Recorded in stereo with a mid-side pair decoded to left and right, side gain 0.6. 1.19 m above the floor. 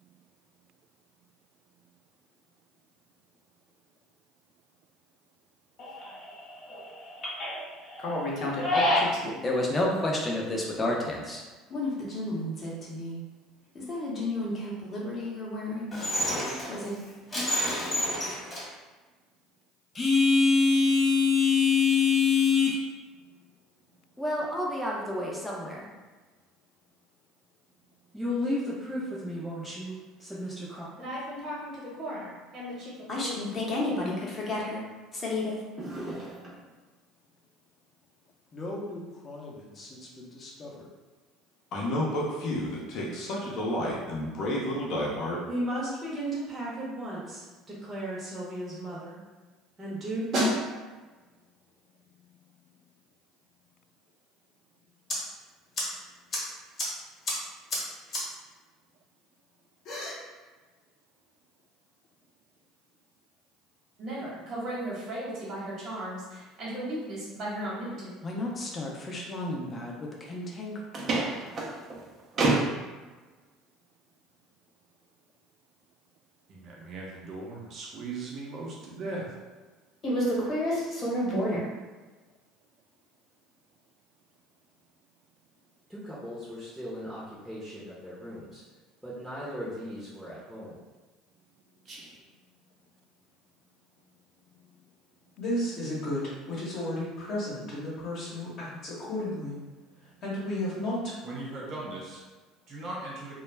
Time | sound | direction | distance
5.8 | a baby crying | 50° left | 1.2 m
8.0 | a man speaking | 60° left | 0.8 m
9.4 | a man speaking | 25° left | 0.6 m
11.7 | a woman speaking | 35° left | 0.8 m
15.9 | dishes clattering | 20° left | 1.0 m
19.9 | a phone buzzing | 20° left | 0.6 m
24.2 | a woman speaking | 5° left | 0.6 m
28.1 | a woman speaking | straight ahead | 0.9 m
31.0 | a woman speaking | 35° right | 1.1 m
33.1 | a woman speaking | 35° left | 0.8 m
35.8 | a drawer | 15° right | 0.8 m
38.5 | a man speaking | 35° left | 0.7 m
41.7 | a man speaking | 60° left | 0.7 m
45.5 | a woman speaking | 15° right | 0.8 m
50.3 | a snare drum | 45° right | 1.0 m
55.1 | ticking | 40° left | 1.0 m
59.9 | a gasp | 60° left | 0.7 m
64.0 | a woman speaking | 50° right | 1.1 m
68.2 | a woman speaking | 35° left | 0.6 m
70.9 | a door slam | 40° right | 0.6 m
76.5 | a man speaking | 50° right | 0.8 m
80.0 | a woman speaking | 45° left | 1.1 m
85.9 | a man speaking | straight ahead | 0.8 m
91.8 | whispering | 45° right | 0.7 m
95.4 | a woman speaking | 60° left | 0.9 m
101.2 | a man speaking | 45° right | 1.3 m